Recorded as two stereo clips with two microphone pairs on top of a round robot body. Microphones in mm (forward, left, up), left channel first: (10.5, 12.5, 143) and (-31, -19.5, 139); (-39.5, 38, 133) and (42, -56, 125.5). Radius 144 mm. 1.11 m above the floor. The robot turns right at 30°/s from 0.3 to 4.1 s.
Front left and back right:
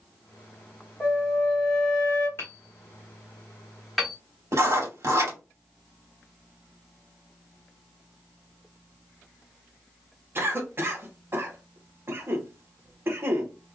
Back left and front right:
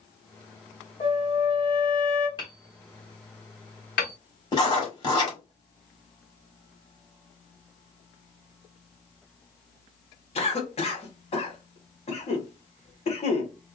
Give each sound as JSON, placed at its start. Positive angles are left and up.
{"t": 1.0, "sound": "a flute", "azimuth_deg": 100, "distance_m": 1.5}
{"t": 2.4, "sound": "hammering", "azimuth_deg": 75, "distance_m": 1.2}
{"t": 4.5, "sound": "writing", "azimuth_deg": -170, "distance_m": 2.0}
{"t": 10.3, "sound": "a cough", "azimuth_deg": 175, "distance_m": 1.7}